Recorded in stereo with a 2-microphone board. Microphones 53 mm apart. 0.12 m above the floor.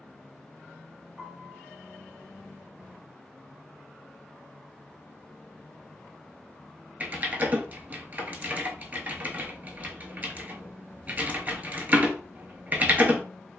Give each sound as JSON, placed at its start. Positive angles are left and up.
{"t": 1.2, "sound": "a piano", "side_deg": -20, "distance_m": 1.1}
{"t": 7.0, "sound": "typing on a keyboard", "side_deg": -30, "distance_m": 0.6}